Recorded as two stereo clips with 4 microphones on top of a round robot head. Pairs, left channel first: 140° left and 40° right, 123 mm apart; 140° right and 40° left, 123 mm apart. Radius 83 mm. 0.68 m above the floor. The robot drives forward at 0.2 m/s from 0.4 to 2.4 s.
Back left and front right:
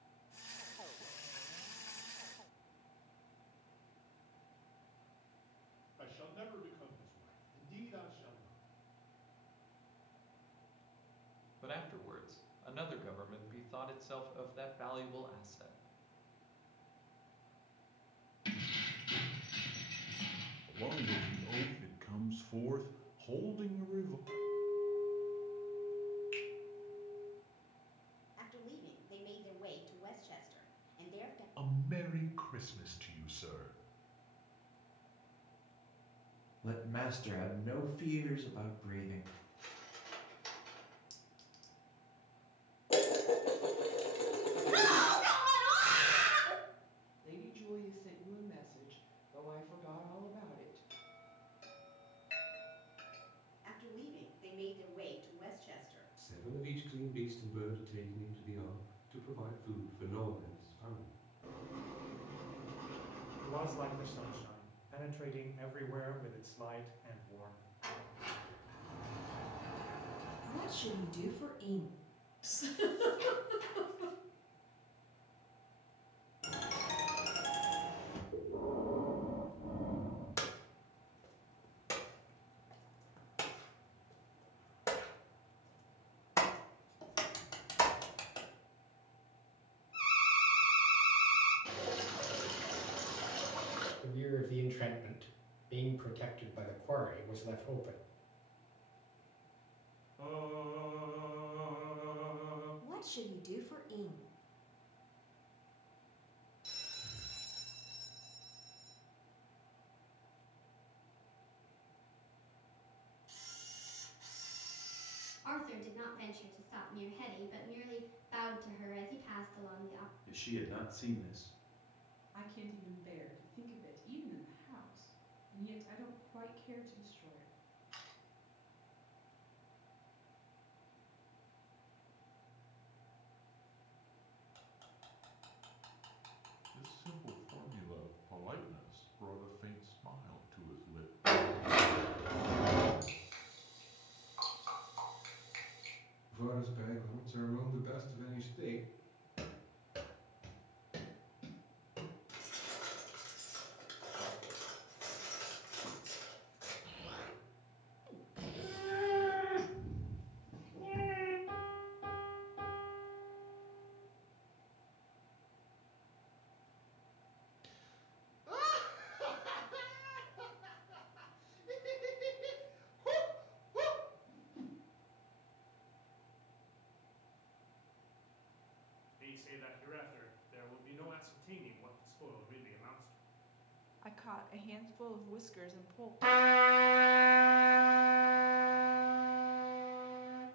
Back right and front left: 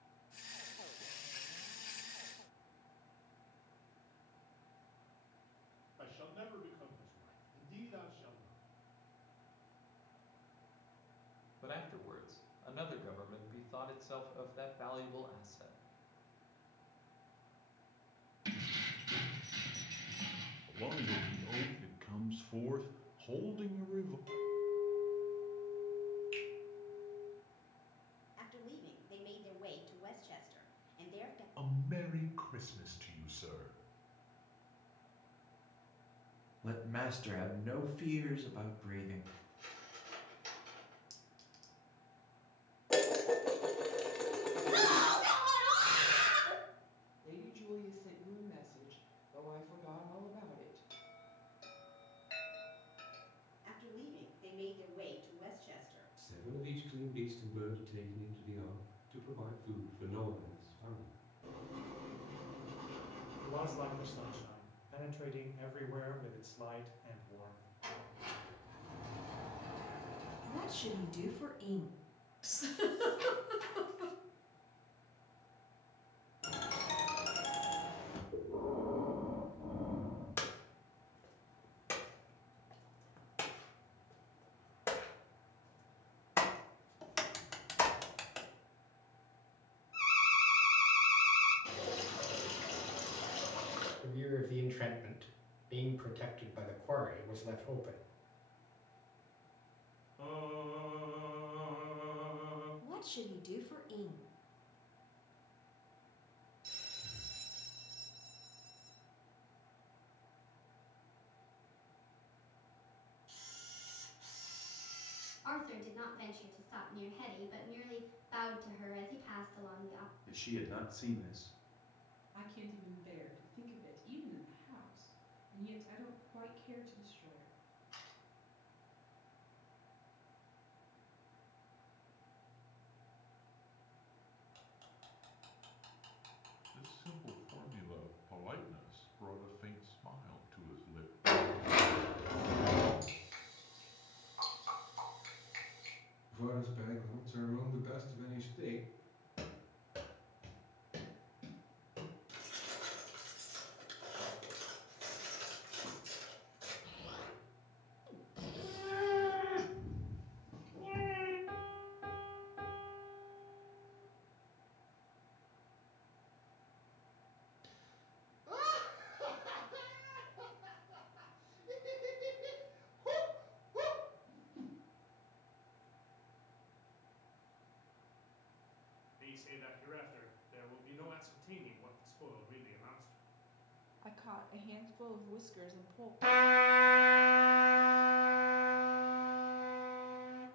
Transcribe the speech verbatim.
I shall never become his wife. Indeed, I shall not. But afterwards, another government bethought itself of that valuable asset. Along with the oak it comes forth, holding a revolver. After leaving, they made their way to Westchester, and there... A Merry Christmas to you, sir. Let Master have no fears about breathing. Lady Julia sent you a message, though I forgot all about it. After leaving, they made their way to Westchester. Seven of each clean beast and bird are taken into the ark to provide food for Noah and his family. It was like the sunshine, penetrating everywhere with its light and warmth. What should he do for ink? The rear of the entrapment, being protected by the quarry, was left open. What should he do for ink? Arthur did not venture to stop near Hetty, but merely bowed to her as he passed along the op- If she had not seen this. I can't even bear to think of it, even in the house, and yet I don't quite care to destroy it. This simple formula of politeness brought a faint smile to his lips. Father's bag lamps are among the best of any state. They say that hereafter there will be no ascertaining what the spoil really amounts to. I caught a handful of whiskers and pulled.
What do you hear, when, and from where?
6.0 s a man speaking: 80° left, 1.6 m
11.6 s a man speaking: 135° right, 0.9 m
18.4 s keys jangling: 95° left, 0.5 m
20.7 s a man speaking: 25° right, 0.5 m
24.3 s a clink: 30° left, 1.2 m
26.3 s a finger snap: 70° left, 0.9 m
28.4 s a woman speaking: straight behind, 0.8 m
31.6 s a man speaking: 20° left, 0.8 m
36.6 s a man speaking: 120° left, 0.7 m
39.2 s cutlery clinking: 55° left, 1.4 m
41.1 s a clink: 95° left, 0.8 m
42.9 s dishes clattering: 130° left, 0.6 m
44.7 s a scream: 30° left, 1.0 m
47.2 s a woman speaking: 155° right, 1.0 m
50.9 s a chime: 165° left, 1.2 m
53.6 s a woman speaking: 45° left, 2 m
56.2 s a man speaking: 30° left, 1.6 m
61.4 s writing: 30° left, 0.9 m
63.4 s a man speaking: 150° right, 1.0 m
67.8 s a sliding door: 75° left, 2 m
70.5 s a woman speaking: 135° left, 1.3 m
72.4 s a giggle: 125° left, 0.9 m
76.4 s a ringtone: 175° left, 0.6 m
78.3 s breathing: 140° left, 1.0 m
80.4 s hammering: 170° left, 0.9 m
87.0 s a crack: 125° left, 0.7 m
89.9 s an alarm: 170° left, 1.0 m
91.7 s dripping: 135° right, 0.9 m
94.0 s a man speaking: 115° left, 1.5 m
100.2 s singing: 65° right, 1.0 m
102.8 s a woman speaking: 170° right, 0.7 m
106.6 s a bell: 45° left, 0.5 m
113.3 s a camera shutter: 20° left, 1.1 m
115.4 s a woman speaking: 165° left, 1.9 m
120.3 s a man speaking: 165° left, 1.1 m
122.3 s a woman speaking: 25° left, 1.3 m
127.9 s a camera shutter: 120° right, 1.4 m
134.6 s cutlery clinking: 30° left, 1.1 m
136.7 s a man speaking: 70° right, 0.6 m
141.2 s a sliding door: 135° right, 0.7 m
143.0 s dripping: 25° left, 1.4 m
146.3 s a man speaking: 175° left, 1.4 m
149.4 s running footsteps: 100° right, 0.7 m; by 152.1 s 60° left, 1.8 m
152.3 s keys jangling: 70° left, 1.2 m
156.8 s an explosion: 110° right, 0.6 m
158.4 s a cat meowing: 130° left, 1.1 m
161.5 s a piano: 105° left, 1.2 m
167.6 s laughter: 55° left, 0.9 m
174.3 s a whoosh: 65° left, 0.9 m
179.2 s a man speaking: 170° right, 1.0 m
184.0 s a woman speaking: 40° left, 0.6 m
186.2 s a trumpet: 10° left, 0.8 m